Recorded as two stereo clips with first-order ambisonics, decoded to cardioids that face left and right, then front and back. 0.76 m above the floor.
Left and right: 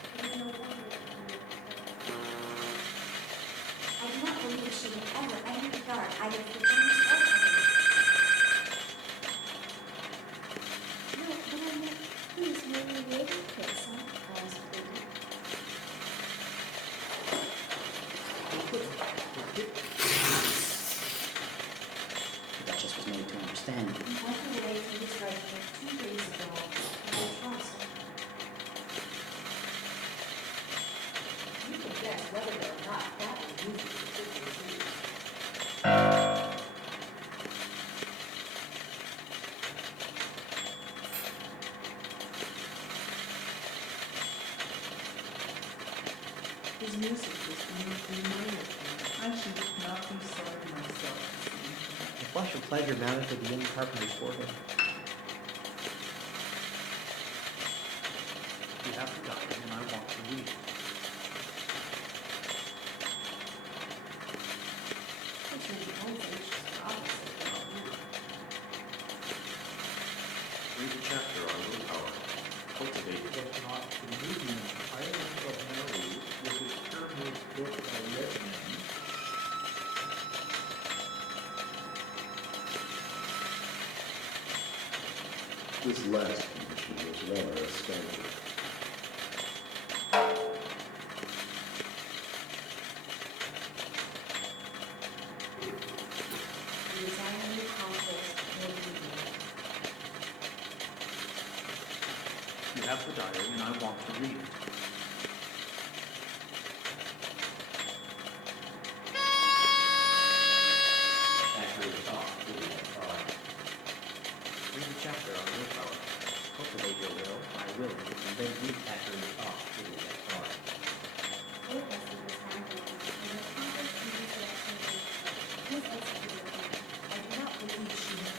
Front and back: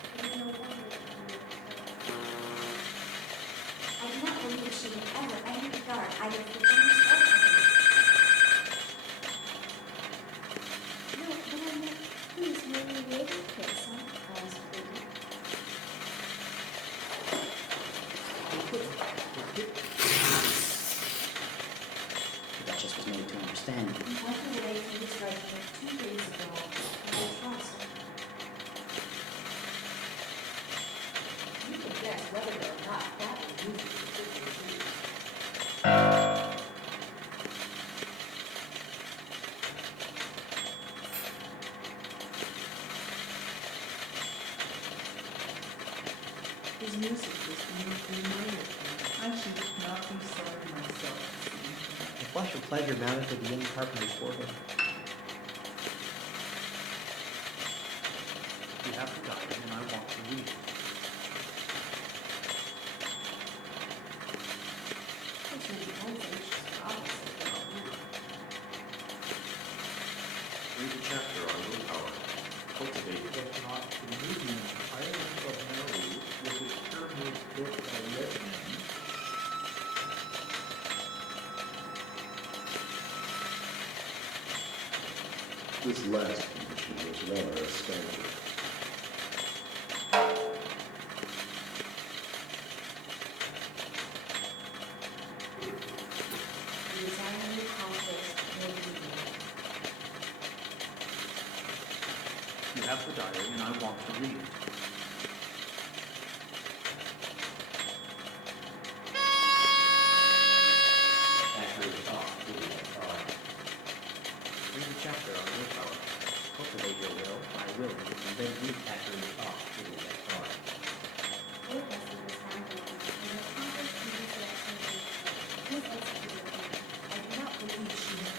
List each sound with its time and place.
0.1 s a woman speaking: 45° left, 2 m
2.1 s typing on a keyboard: 50° right, 0.8 m
4.0 s a woman speaking: 65° right, 1.6 m
6.6 s a phone ringing: 5° left, 0.6 m
11.2 s a woman speaking: 80° right, 1.0 m
17.0 s footsteps: 45° left, 1.4 m; by 19.5 s 30° right, 1.3 m
18.5 s a man speaking: 75° left, 0.8 m
19.8 s tearing paper: 20° left, 0.6 m
22.6 s a man speaking: 40° right, 0.7 m
24.1 s a woman speaking: 25° left, 1.3 m
26.8 s writing: 120° right, 4 m
31.6 s a woman speaking: 35° left, 1.9 m
35.8 s a piano: straight ahead, 1.9 m
41.0 s keys jangling: 115° right, 3 m
46.8 s a woman speaking: 75° left, 0.9 m
49.2 s a woman speaking: 110° left, 1.0 m
52.2 s a man speaking: 100° right, 0.6 m
54.8 s a piano: 90° left, 0.6 m
58.8 s a man speaking: 150° right, 0.6 m
65.5 s a woman speaking: 115° right, 0.9 m
70.8 s a man speaking: 65° left, 0.8 m
73.3 s a man speaking: 135° right, 0.9 m
78.9 s a violin: 115° right, 4 m
85.8 s a man speaking: 105° left, 0.8 m
90.1 s a snare drum: 145° left, 0.7 m
95.6 s footsteps: 60° left, 0.7 m; by 96.8 s 135° right, 1.3 m
96.9 s a woman speaking: 140° right, 1.4 m
102.7 s a man speaking: 110° left, 0.7 m
109.1 s a violin: 160° left, 0.9 m
111.5 s a man speaking: 140° right, 3.5 m
114.7 s a man speaking: 30° left, 0.6 m
118.8 s a man speaking: 130° right, 0.6 m
121.7 s a woman speaking: 140° right, 3.5 m
127.1 s a woman speaking: 105° left, 1.2 m